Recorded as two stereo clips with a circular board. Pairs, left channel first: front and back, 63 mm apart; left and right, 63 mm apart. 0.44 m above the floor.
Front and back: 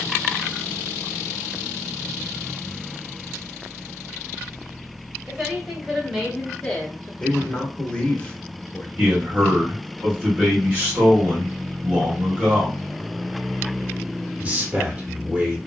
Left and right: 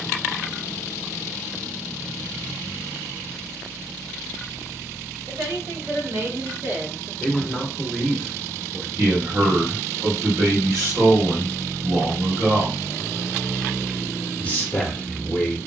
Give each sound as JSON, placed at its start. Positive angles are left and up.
{"t": 5.3, "sound": "a woman speaking", "azimuth_deg": -105, "distance_m": 1.6}
{"t": 7.2, "sound": "a man speaking", "azimuth_deg": 25, "distance_m": 0.7}
{"t": 9.0, "sound": "a man speaking", "azimuth_deg": -115, "distance_m": 2.0}
{"t": 14.4, "sound": "a man speaking", "azimuth_deg": 130, "distance_m": 0.8}